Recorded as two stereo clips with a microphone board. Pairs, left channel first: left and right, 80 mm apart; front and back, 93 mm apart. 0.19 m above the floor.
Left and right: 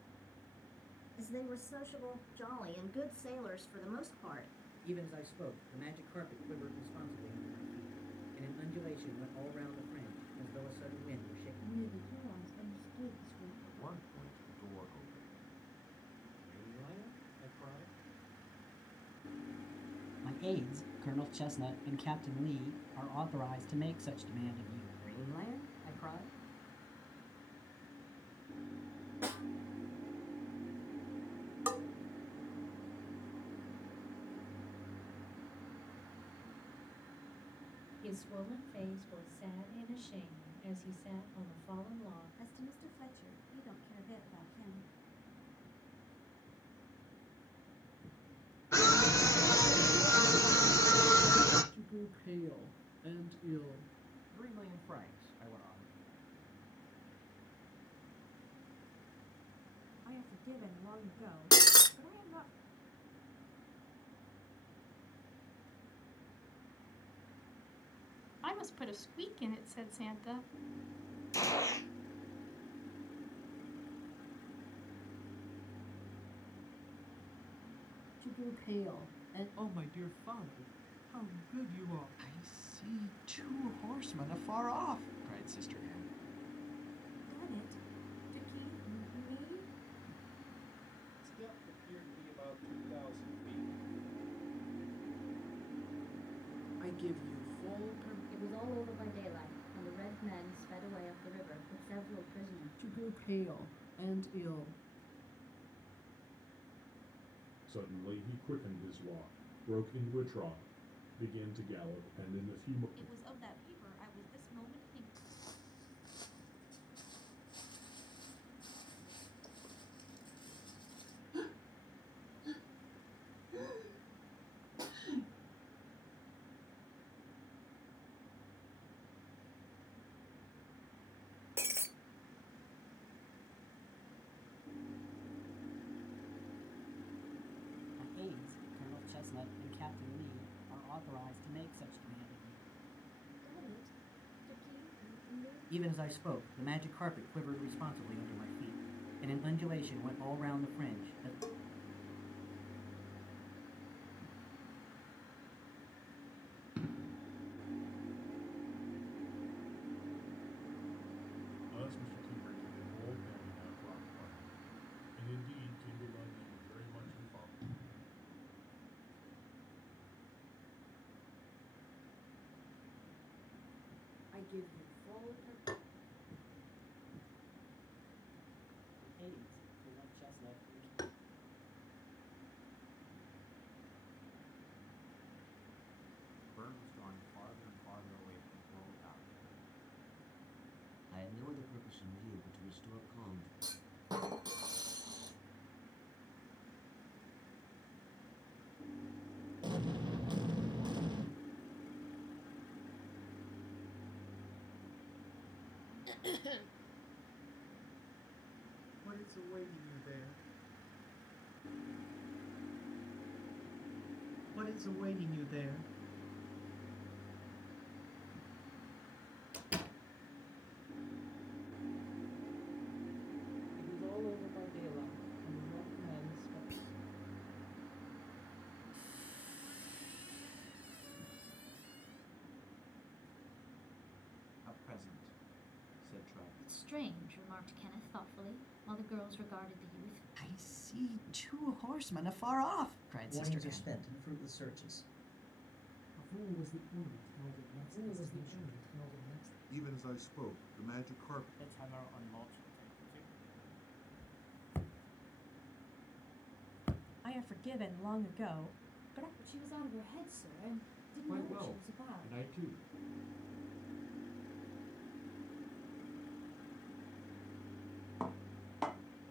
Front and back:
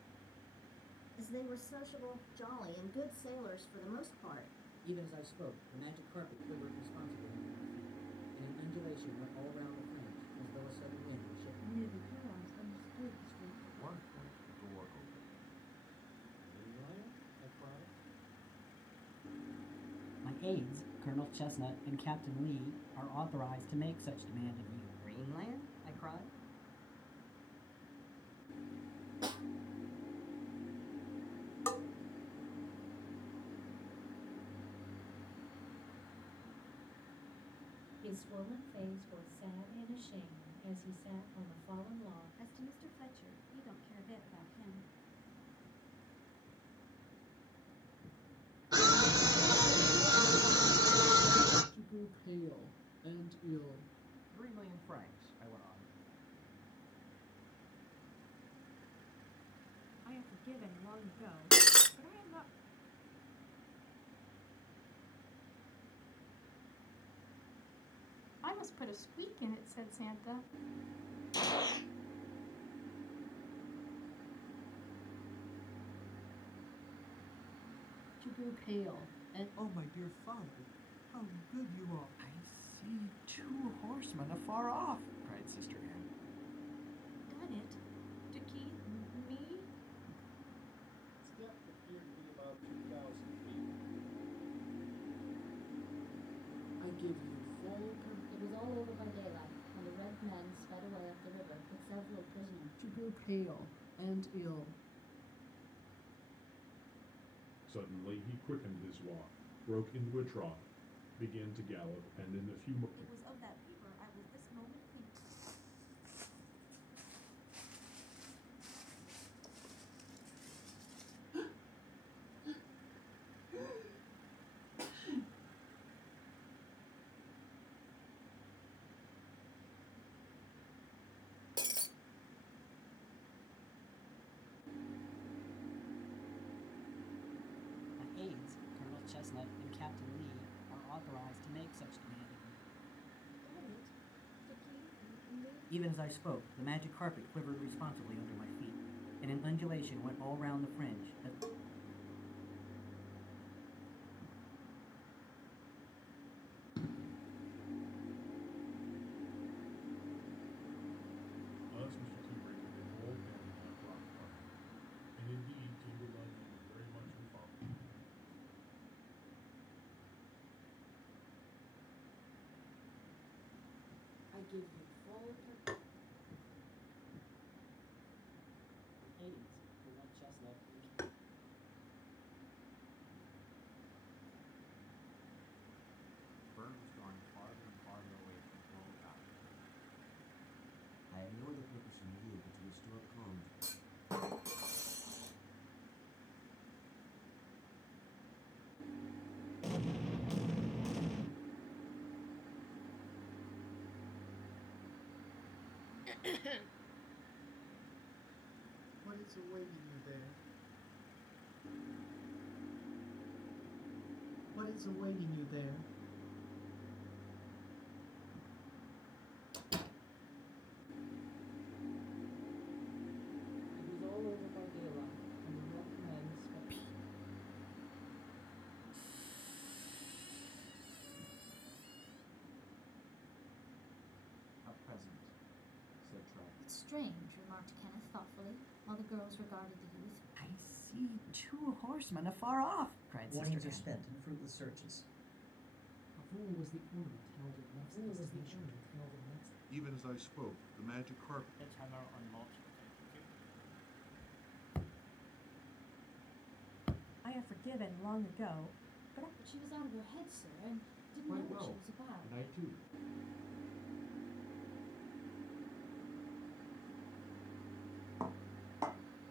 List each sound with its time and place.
1.2 s a woman speaking: 45° left, 2.5 m; by 4.5 s 15° right, 2 m
4.8 s a man speaking: 160° right, 3.5 m
11.6 s a woman speaking: 100° left, 3 m
13.6 s a man speaking: 130° left, 1.3 m
16.4 s a man speaking: 160° right, 4.5 m
20.2 s a man speaking: 25° right, 1.1 m
25.0 s a man speaking: 75° left, 1.4 m
29.2 s a snare drum: 150° right, 3 m
31.7 s a bell: 45° right, 1.5 m
38.0 s a woman speaking: 175° left, 5 m
42.4 s a woman speaking: 65° left, 1.2 m
48.7 s a scream: 145° left, 2.5 m
51.7 s a woman speaking: 25° right, 2.5 m
54.3 s a man speaking: 115° right, 1.2 m
60.0 s a woman speaking: 110° right, 1.4 m
61.5 s breaking glass: 80° left, 0.8 m
68.4 s a woman speaking: 5° right, 1.3 m
71.3 s a gunshot: 40° left, 1.2 m
78.2 s a woman speaking: 65° left, 1.5 m
79.6 s a man speaking: 30° right, 1.3 m
82.2 s a man speaking: 150° right, 1.1 m
87.3 s a woman speaking: 75° left, 1.6 m
91.2 s a man speaking: straight behind, 4.5 m
96.8 s a woman speaking: straight ahead, 3 m
98.3 s a woman speaking: 165° left, 3.5 m
102.8 s a woman speaking: 45° left, 1.5 m
107.7 s a man speaking: 105° right, 2.5 m
113.0 s a woman speaking: 165° left, 1.8 m
115.2 s footsteps: 130° left, 2 m; by 121.2 s 85° left, 4 m
121.3 s a gasp: 115° right, 4 m
124.8 s a snare drum: 120° right, 4 m
131.6 s breaking glass: 145° right, 0.9 m
138.0 s a man speaking: 85° right, 1.1 m
143.4 s a woman speaking: 125° right, 4 m
145.7 s a man speaking: 45° right, 1.2 m
151.4 s a bell: 130° left, 1.2 m
156.8 s an explosion: 20° right, 1.1 m
161.7 s a man speaking: 175° left, 5.5 m
167.6 s an explosion: 115° right, 5 m
174.3 s a woman speaking: 155° right, 3.5 m
175.7 s tapping: 100° left, 2.0 m
179.0 s a man speaking: 155° right, 4 m
181.0 s tapping: 55° left, 0.8 m
186.6 s a man speaking: 50° left, 1.5 m
191.1 s a man speaking: 20° right, 1.7 m
193.6 s a clunk: 125° right, 1.8 m
199.6 s an explosion: 90° right, 2.5 m
206.1 s throat clearing: 80° left, 0.9 m
209.0 s a man speaking: 145° left, 2 m
214.6 s a man speaking: 15° right, 2.5 m
219.5 s a door slam: 160° right, 2.5 m
223.8 s a woman speaking: 170° right, 5 m
226.7 s whispering: 60° right, 1.8 m
228.9 s a squeak: 165° right, 4 m
234.7 s a man speaking: straight behind, 1.7 m
236.6 s a woman speaking: 160° right, 1.9 m
240.4 s a man speaking: 175° left, 1.3 m
243.3 s a man speaking: 125° left, 3.5 m
246.2 s a man speaking: 105° left, 1.9 m
247.8 s a man speaking: 65° left, 3.5 m
249.7 s a man speaking: 105° left, 1.5 m
251.6 s hammering: 65° left, 1.1 m
257.2 s a woman speaking: 10° right, 1.1 m
259.4 s a woman speaking: 150° right, 4 m
261.3 s a man speaking: 140° right, 1.7 m
268.2 s dishes clattering: 175° right, 1.1 m